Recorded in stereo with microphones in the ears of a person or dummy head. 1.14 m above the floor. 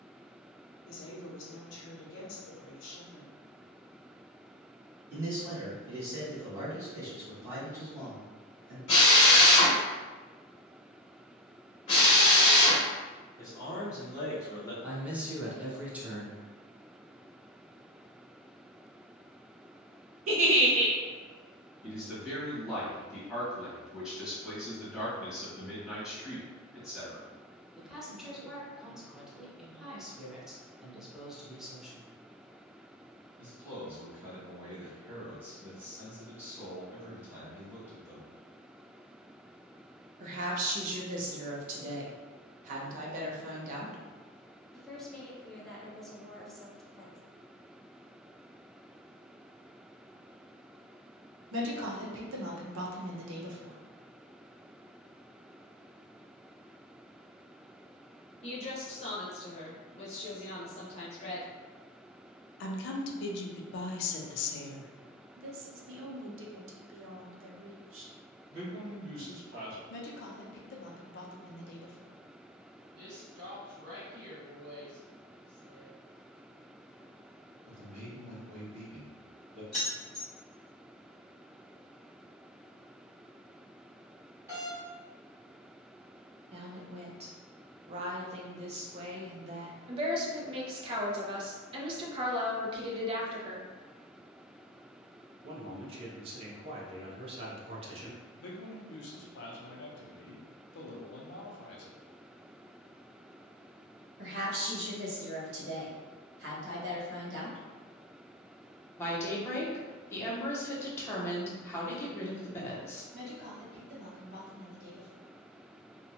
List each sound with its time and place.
0.9 s a woman speaking: 75° left (ahead or behind), 0.8 m
5.1 s a man speaking: 20° right (ahead or behind), 1.5 m
8.9 s a drill: 35° left (ahead or behind), 0.9 m
13.4 s a man speaking: 20° left (ahead or behind), 0.6 m
14.8 s a man speaking: 5° right (ahead or behind), 0.6 m
20.3 s a giggle: 45° right (ahead or behind), 0.7 m
21.8 s a man speaking: 5° right (ahead or behind), 1.7 m
27.8 s a woman speaking: centre (ahead or behind), 0.7 m
33.4 s a man speaking: 15° right (ahead or behind), 1.6 m
40.2 s a woman speaking: 45° right (ahead or behind), 0.7 m
44.7 s a woman speaking: 5° left (ahead or behind), 0.5 m
51.5 s a woman speaking: 70° right (ahead or behind), 0.7 m
58.4 s a woman speaking: 35° left (ahead or behind), 0.9 m
62.6 s a woman speaking: 65° left (ahead or behind), 0.5 m
65.4 s a woman speaking: 60° right (ahead or behind), 0.7 m
68.5 s a man speaking: 55° right (ahead or behind), 1.5 m
69.9 s a woman speaking: 60° left (ahead or behind), 0.6 m
73.0 s a woman speaking: 60° right (ahead or behind), 1.7 m
77.7 s a man speaking: 40° right (ahead or behind), 1.1 m
79.7 s keys jangling: centre (ahead or behind), 1.6 m
84.5 s a doorbell: 15° right (ahead or behind), 1.6 m
86.5 s a woman speaking: 30° right (ahead or behind), 0.5 m
89.9 s a woman speaking: 30° right (ahead or behind), 0.7 m
95.4 s a man speaking: 30° right (ahead or behind), 0.6 m
98.4 s a man speaking: 65° left (ahead or behind), 0.7 m
104.2 s a woman speaking: 65° right (ahead or behind), 1.2 m
109.0 s a woman speaking: 15° left (ahead or behind), 0.8 m
113.1 s a woman speaking: 50° right (ahead or behind), 1.5 m